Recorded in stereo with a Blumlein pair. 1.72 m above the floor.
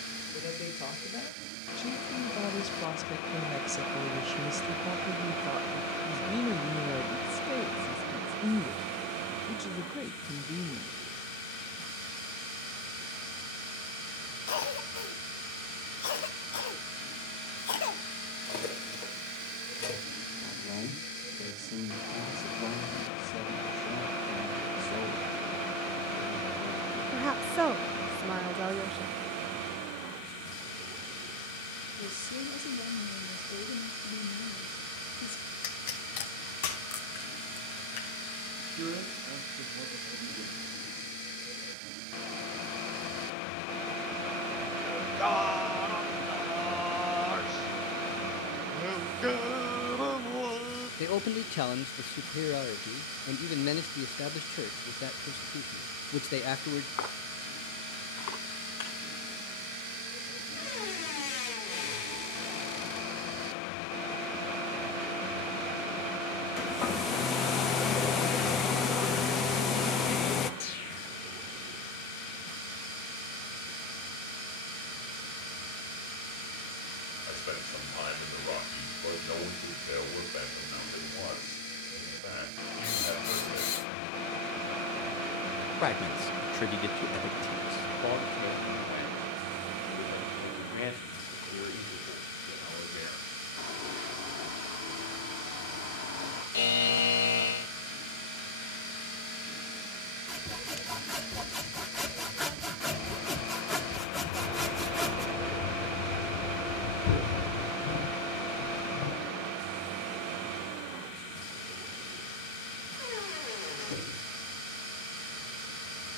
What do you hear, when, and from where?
0.3 s a woman speaking: 50° left, 3 m; by 6.0 s 45° right, 1.4 m
6.0 s a woman speaking: 15° left, 0.7 m
14.5 s a cough: 60° left, 1.1 m
18.4 s cutlery clinking: 60° left, 2.5 m
20.4 s a man speaking: 50° left, 2.5 m
27.1 s a woman speaking: 15° right, 0.5 m
32.0 s a woman speaking: 65° left, 2.5 m
35.6 s a pop: 55° left, 1.7 m
38.6 s a man speaking: 50° right, 1.9 m
44.8 s singing: straight ahead, 1.0 m
51.0 s a man speaking: 50° left, 0.5 m
57.0 s footsteps: 50° left, 6 m
58.8 s a thud: 65° left, 3.5 m
60.5 s a squeak: 45° left, 4 m
66.6 s a hair dryer: 30° left, 1.1 m
70.6 s a whoosh: 50° left, 5.5 m
77.3 s a man speaking: 70° left, 6 m
82.8 s a drill: 50° left, 5.5 m
85.8 s a man speaking: 35° left, 0.8 m
88.0 s a man speaking: 65° left, 2.0 m
93.6 s running footsteps: 60° left, 5.5 m
96.5 s a buzzer: 70° left, 1.2 m
100.3 s sawing: 5° left, 2.0 m
104.3 s a door slam: 50° left, 5 m
107.8 s a crack: 55° left, 6.5 m
113.0 s a squeak: 60° left, 3.5 m